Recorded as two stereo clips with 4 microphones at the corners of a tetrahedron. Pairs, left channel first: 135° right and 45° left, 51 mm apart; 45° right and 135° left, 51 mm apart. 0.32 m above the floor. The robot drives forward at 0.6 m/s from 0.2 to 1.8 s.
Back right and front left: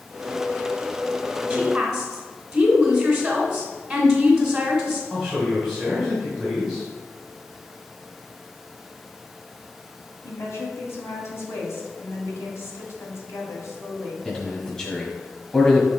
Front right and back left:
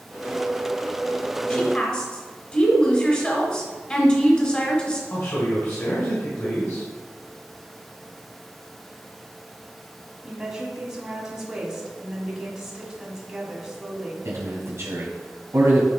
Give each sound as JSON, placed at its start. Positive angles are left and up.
{"t": 1.5, "sound": "a woman speaking", "azimuth_deg": -20, "distance_m": 1.6}
{"t": 5.1, "sound": "a man speaking", "azimuth_deg": -55, "distance_m": 2.0}
{"t": 10.2, "sound": "a woman speaking", "azimuth_deg": -145, "distance_m": 2.0}
{"t": 14.2, "sound": "a man speaking", "azimuth_deg": 155, "distance_m": 1.6}